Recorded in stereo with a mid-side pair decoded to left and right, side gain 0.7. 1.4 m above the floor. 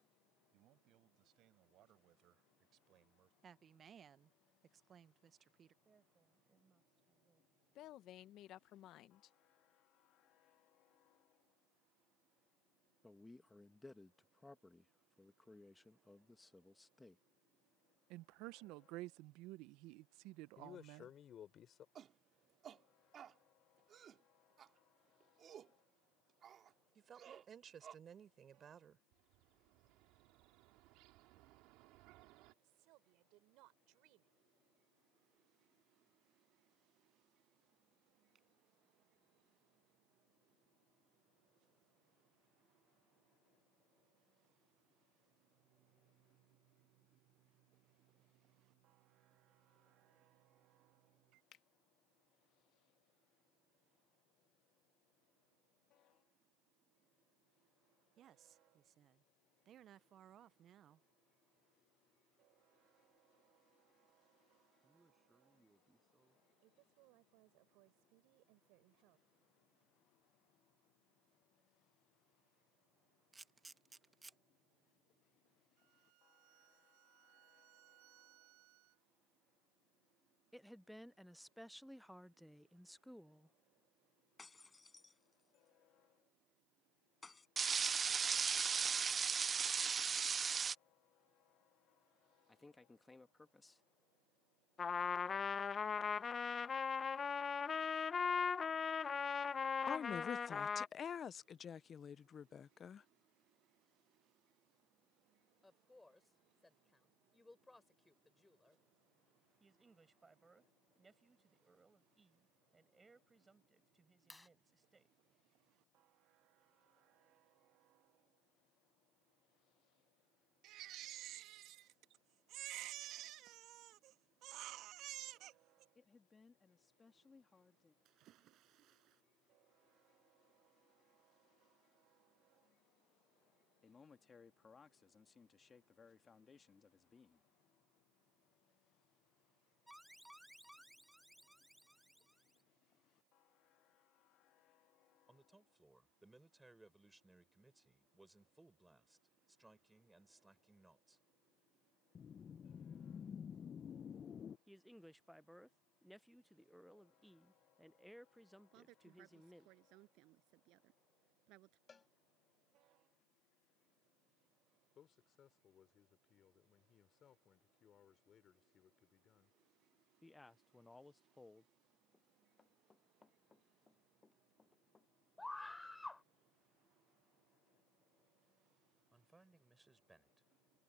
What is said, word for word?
You won't be able to stay in the water with her, explained Murphy. Happy man, exclaimed Mister Peter. Therefore, it must have Belvane made up her mind. So we are indebted to property for the creation of the civil state. In personal grace and beauty, he exceeded Can all men. Can you assure men. me you will be so... You felt no interest in anything about her. Sylvia did not dream it. Yes, he said. They are not far off now. Can you assure me you will be so? Apis will likewise afford speedy and certain help. It had been an especially hard day in school. I think I can claim a purpose. I never thought to ask, ejaculated Rebecca. Of course, said the Count. You will prosecute the jeweler. He is English by birth, nephew to the Earl of E, and heir presumptive to his immense estate. It had been an especially hard day. A momentary paroxysm seemed to shake the very foundations of his being. On the top floor, the Military Revolutionary Committee was in full blast, striking and slacking not. He is English by birth, nephew to the Earl of E, and heir presumptive Father to his immense... Father can hardly support his own family, said the other. But I will... T So successful was his appeal that when he himself went a few hours later to see what could be done, he asked when all was told, On finding Missus Bennet,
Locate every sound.
0.5 s a man speaking: 55° right; by 3.3 s 45° right
3.4 s a woman speaking: 35° right
5.8 s a woman speaking: 25° right
7.8 s a woman speaking: 55° left
13.0 s a man speaking: 10° left
18.1 s a woman speaking: 65° right
20.6 s a man speaking: 40° left
21.9 s a shout: 35° right
26.9 s a woman speaking: 35° right
29.1 s a bird: 65° right
32.6 s a woman speaking: 65° right
38.4 s a finger snap: 30° right
45.2 s a microwave: 60° right
51.5 s a finger snap: 50° left
58.2 s a woman speaking: 45° right
64.8 s a man speaking: 10° right
66.6 s a woman speaking: 65° right
73.3 s a camera shutter: 15° right
75.8 s a violin: 65° right
80.5 s a woman speaking: straight ahead
84.4 s breaking glass: 15° left
87.6 s frying: 25° right
92.5 s a man speaking: 15° left
94.8 s a trumpet: 25° left
99.9 s a woman speaking: 35° left
105.6 s a woman speaking: 10° left
109.6 s a man speaking: 15° right
114.3 s a clap: 10° left
120.6 s a baby crying: 55° right
126.0 s a woman speaking: 20° left
128.1 s a splash: 50° right
133.8 s a man speaking: 25° left
139.9 s an alarm: straight ahead
145.3 s a man speaking: 10° right
152.2 s a whoosh: 35° left
154.7 s a man speaking: straight ahead
158.7 s a woman speaking: 60° right
161.9 s a cowbell: 25° left
164.9 s a man speaking: 40° left
170.2 s a man speaking: 15° left
172.1 s running footsteps: 20° left
175.4 s a scream: 10° left
179.1 s a man speaking: 10° right